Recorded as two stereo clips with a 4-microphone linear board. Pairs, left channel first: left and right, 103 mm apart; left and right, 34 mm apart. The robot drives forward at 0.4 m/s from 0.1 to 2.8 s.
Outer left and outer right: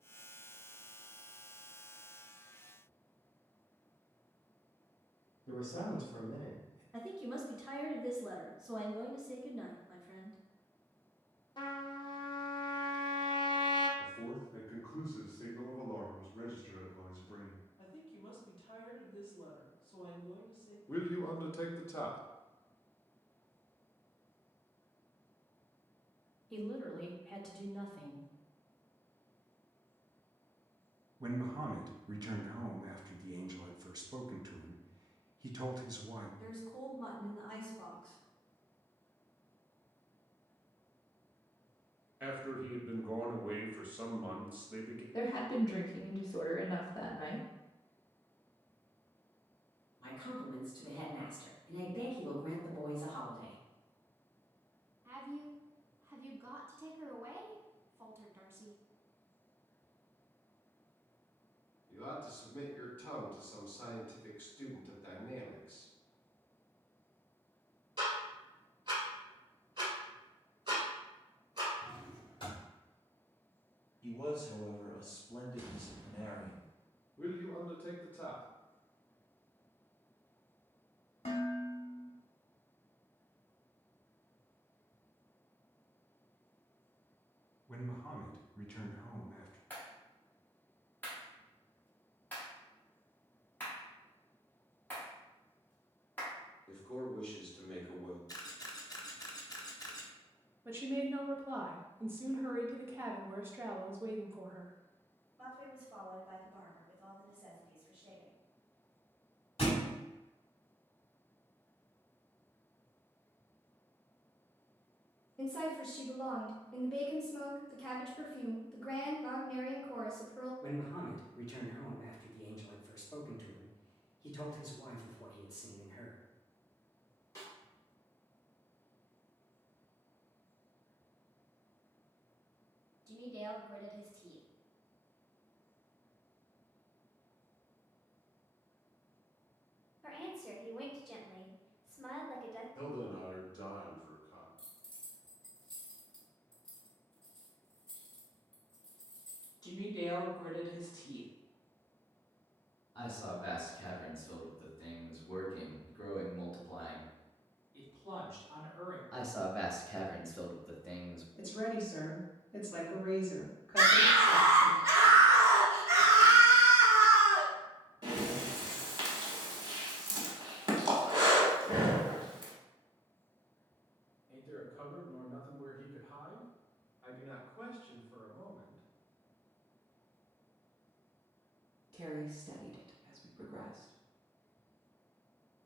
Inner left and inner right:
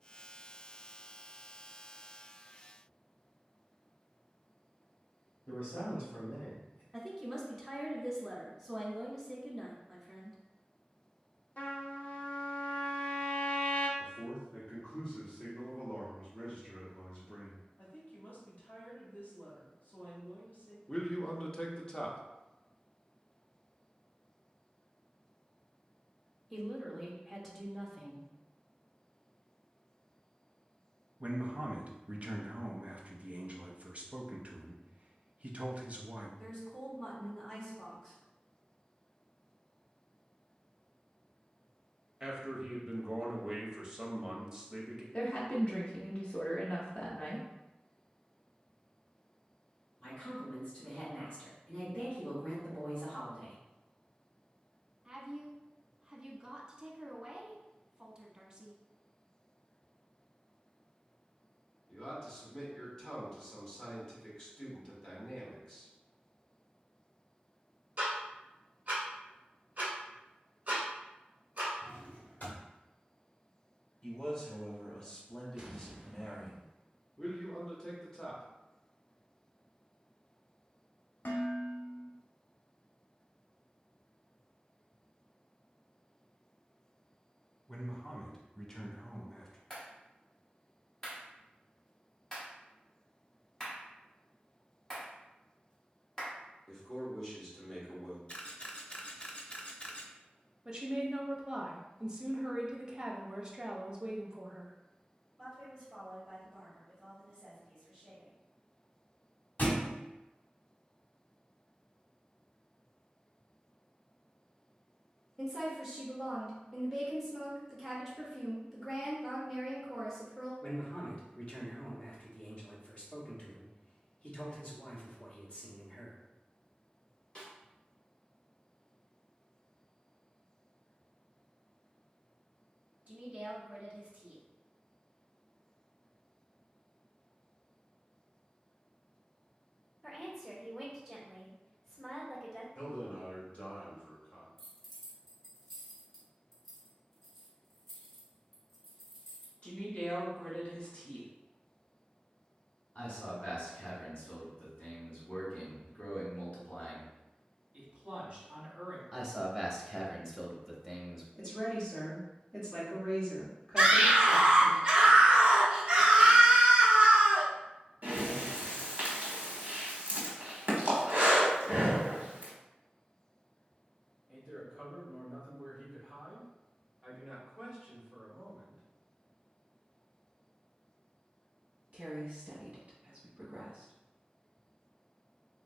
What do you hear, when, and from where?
5.5 s a man speaking: 50° left (ahead or behind), 1.8 m
6.9 s a woman speaking: 5° right (ahead or behind), 0.8 m
11.6 s a trumpet: 50° left (ahead or behind), 0.6 m
14.0 s a man speaking: 30° left (ahead or behind), 0.9 m
17.8 s a woman speaking: 60° left (ahead or behind), 1.2 m
20.9 s a man speaking: 25° left (ahead or behind), 0.6 m
26.5 s a woman speaking: 5° left (ahead or behind), 0.8 m
31.2 s a man speaking: 40° right (ahead or behind), 0.6 m
36.4 s a woman speaking: 10° left (ahead or behind), 1.5 m
42.2 s a man speaking: 15° right (ahead or behind), 0.7 m
45.1 s a woman speaking: 35° left (ahead or behind), 0.6 m
50.0 s a woman speaking: 40° left (ahead or behind), 1.5 m
55.0 s a woman speaking: 25° right (ahead or behind), 0.6 m
61.9 s a man speaking: 20° left (ahead or behind), 1.3 m
68.0 s ticking: 45° right (ahead or behind), 1.2 m
71.8 s a drawer: 55° left (ahead or behind), 1.4 m
74.0 s a man speaking: 20° left (ahead or behind), 0.9 m
75.6 s an explosion: 20° right (ahead or behind), 0.7 m
77.2 s a man speaking: 20° left (ahead or behind), 0.7 m
81.2 s dishes clattering: 75° left (ahead or behind), 0.9 m
87.7 s a man speaking: 10° left (ahead or behind), 0.6 m
89.7 s a clap: 15° left (ahead or behind), 1.3 m
96.7 s a man speaking: 10° left (ahead or behind), 1.2 m
98.3 s a camera shutter: 35° left (ahead or behind), 0.6 m
100.7 s a woman speaking: 20° right (ahead or behind), 0.7 m
105.4 s a woman speaking: 5° right (ahead or behind), 1.9 m
109.6 s a thud: 70° left (ahead or behind), 0.9 m
115.4 s a woman speaking: 5° left (ahead or behind), 0.7 m
120.6 s a man speaking: 35° left (ahead or behind), 1.2 m
127.3 s a snare drum: 30° left (ahead or behind), 1.6 m
133.1 s a woman speaking: 35° right (ahead or behind), 1.1 m
140.0 s a woman speaking: centre (ahead or behind), 1.6 m
142.8 s a man speaking: 45° left (ahead or behind), 1.3 m
144.6 s keys jangling: 5° left (ahead or behind), 1.0 m
149.6 s a woman speaking: 40° left (ahead or behind), 0.9 m
152.9 s a man speaking: 50° left (ahead or behind), 1.4 m
157.7 s a man speaking: 30° right (ahead or behind), 1.4 m
159.1 s a man speaking: 5° left (ahead or behind), 0.5 m
161.3 s a woman speaking: 15° left (ahead or behind), 1.7 m
163.8 s a scream: 25° right (ahead or behind), 1.0 m
168.0 s breathing: 45° right (ahead or behind), 0.9 m
174.3 s a man speaking: centre (ahead or behind), 1.3 m
177.0 s a man speaking: 15° right (ahead or behind), 1.5 m
181.9 s a woman speaking: 40° right (ahead or behind), 1.0 m